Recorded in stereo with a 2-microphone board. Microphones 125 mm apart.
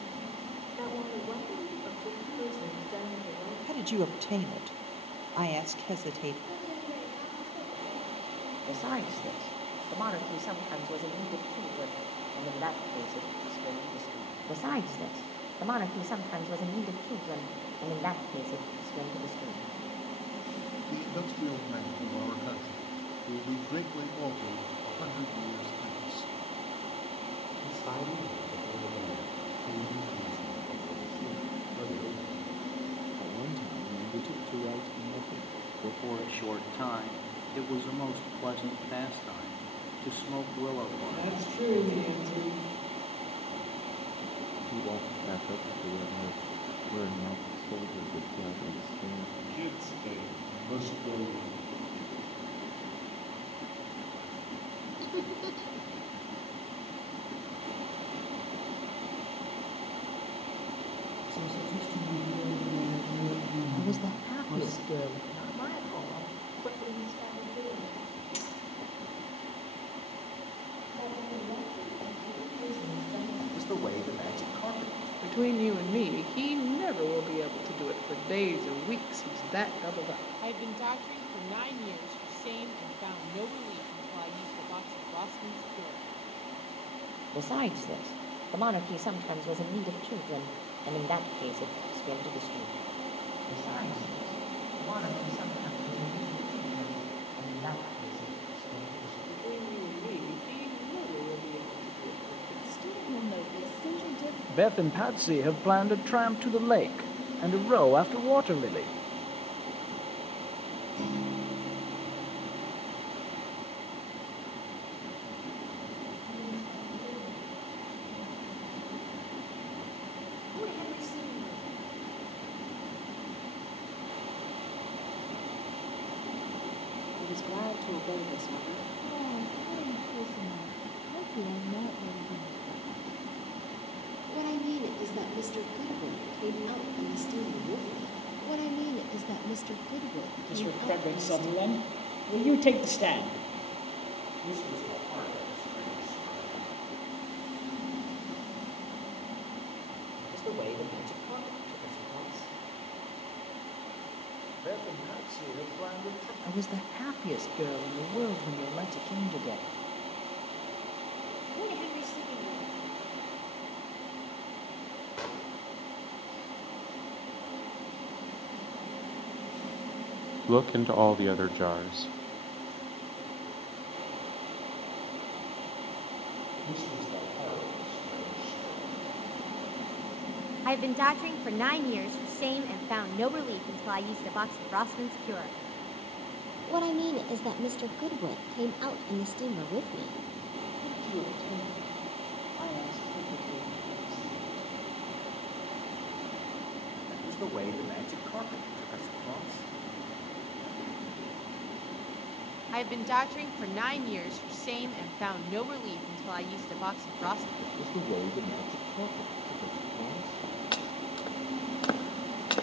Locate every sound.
0.8 s a woman speaking: 20° right (ahead or behind), 5 m
3.7 s a woman speaking: 55° right (ahead or behind), 0.9 m
6.5 s a woman speaking: 80° right, 4.5 m
8.7 s a woman speaking: 25° right (ahead or behind), 2.5 m
14.5 s a woman speaking: 20° right (ahead or behind), 1.8 m
20.9 s a man speaking: 40° left (ahead or behind), 1.6 m
27.6 s a man speaking: 5° left (ahead or behind), 3 m
33.2 s a man speaking: 50° right (ahead or behind), 1.2 m
36.0 s a man speaking: 15° left (ahead or behind), 2.5 m
41.1 s a woman speaking: 75° right (ahead or behind), 5.5 m
44.7 s a man speaking: 40° left (ahead or behind), 1.0 m
49.4 s a man speaking: 65° right (ahead or behind), 3 m
55.0 s laughter: 25° right (ahead or behind), 0.8 m
61.3 s a woman speaking: 45° right (ahead or behind), 9 m
63.7 s a man speaking: 35° left (ahead or behind), 1.3 m
65.3 s a woman speaking: 35° left (ahead or behind), 3.5 m
66.8 s a woman speaking: 70° right (ahead or behind), 4 m
68.3 s a dropped coin: 55° left (ahead or behind), 4.5 m
71.0 s a woman speaking: 65° right (ahead or behind), 6 m
73.4 s a man speaking: 30° left (ahead or behind), 3 m
75.2 s a woman speaking: centre (ahead or behind), 1.7 m
80.4 s a woman speaking: 50° right (ahead or behind), 1.1 m
87.3 s a woman speaking: 55° right (ahead or behind), 1.4 m
93.5 s a woman speaking: 35° right (ahead or behind), 7.5 m
99.3 s a woman speaking: 75° left (ahead or behind), 3.5 m
102.6 s a woman speaking: 75° left (ahead or behind), 1.6 m
104.5 s a man speaking: 10° right (ahead or behind), 0.5 m
111.0 s a guitar: 80° right, 2.5 m
116.3 s a woman speaking: 50° right (ahead or behind), 7.5 m
120.5 s a woman speaking: 25° right (ahead or behind), 3.5 m
127.2 s a woman speaking: 35° left (ahead or behind), 2 m
129.0 s a woman speaking: 75° left (ahead or behind), 1.0 m
134.3 s a woman speaking: 75° right (ahead or behind), 3 m
138.4 s a woman speaking: 80° left, 1.3 m
140.5 s a man speaking: 70° left (ahead or behind), 2.5 m
144.4 s a man speaking: 25° right (ahead or behind), 7.5 m
150.2 s a man speaking: 60° right (ahead or behind), 3.5 m
154.6 s a man speaking: 10° left (ahead or behind), 4 m
156.4 s a man speaking: 5° left (ahead or behind), 1.6 m
161.5 s a woman speaking: 70° left (ahead or behind), 3 m
165.2 s an explosion: 5° left (ahead or behind), 4.5 m
170.5 s a man speaking: 40° right (ahead or behind), 0.6 m
176.6 s a man speaking: 45° right (ahead or behind), 8 m
180.7 s a woman speaking: 15° right (ahead or behind), 1.1 m
186.7 s a woman speaking: 40° right (ahead or behind), 0.9 m
190.8 s a woman speaking: 35° left (ahead or behind), 2.5 m
197.1 s a man speaking: 20° right (ahead or behind), 2.5 m
202.7 s a woman speaking: centre (ahead or behind), 1.0 m
207.6 s a man speaking: 70° left (ahead or behind), 1.3 m
210.7 s chopping: 40° left (ahead or behind), 1.5 m